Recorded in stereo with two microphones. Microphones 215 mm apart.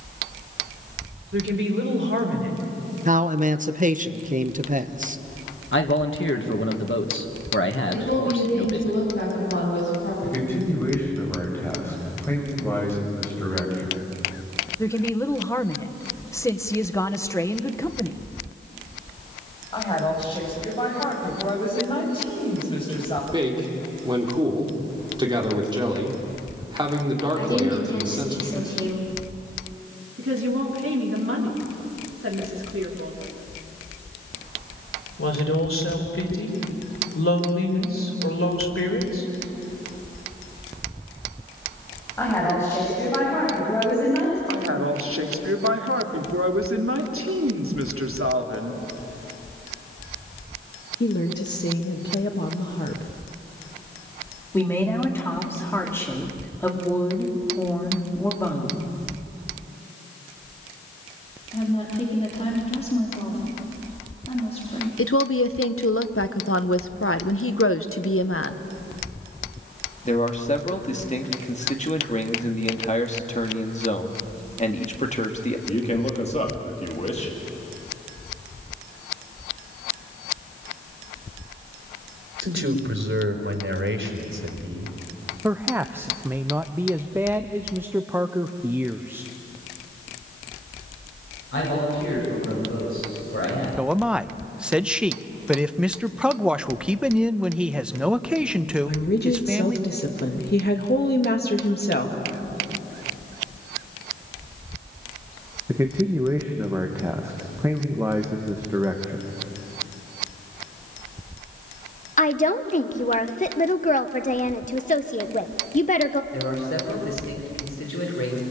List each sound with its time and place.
1.3 s a woman speaking: 65° right (ahead or behind), 4.5 m
3.0 s a man speaking: 35° right (ahead or behind), 1.0 m
5.7 s a man speaking: 65° left (ahead or behind), 1.8 m
7.9 s a woman speaking: 60° left (ahead or behind), 9.5 m
10.2 s a man speaking: 10° left (ahead or behind), 6.5 m
14.8 s a woman speaking: 15° left (ahead or behind), 1.3 m
19.7 s a woman speaking: 25° left (ahead or behind), 7 m
23.3 s a man speaking: 20° right (ahead or behind), 4 m
27.4 s a woman speaking: 20° left (ahead or behind), 7.5 m
30.2 s a woman speaking: 75° right (ahead or behind), 4 m
35.2 s a woman speaking: 85° left, 5 m
42.2 s a woman speaking: 10° left (ahead or behind), 8 m
44.5 s a woman speaking: 85° right, 2.5 m
51.0 s a woman speaking: 55° left (ahead or behind), 1.6 m
54.5 s a woman speaking: 10° left (ahead or behind), 3.5 m
61.5 s a woman speaking: 30° left (ahead or behind), 4 m
65.0 s a woman speaking: 80° left, 1.0 m
70.0 s a man speaking: 35° left (ahead or behind), 2 m
75.7 s a man speaking: 30° left (ahead or behind), 3 m
82.4 s a man speaking: 70° right (ahead or behind), 4.5 m
85.4 s a man speaking: 10° right (ahead or behind), 0.7 m
91.5 s a man speaking: 70° left (ahead or behind), 9 m
93.8 s a man speaking: 5° right (ahead or behind), 0.8 m
98.9 s a woman speaking: 50° left (ahead or behind), 2.5 m
105.7 s a man speaking: 10° right (ahead or behind), 1.4 m
112.2 s a woman speaking: 35° left (ahead or behind), 1.1 m
116.3 s a man speaking: 85° left, 5 m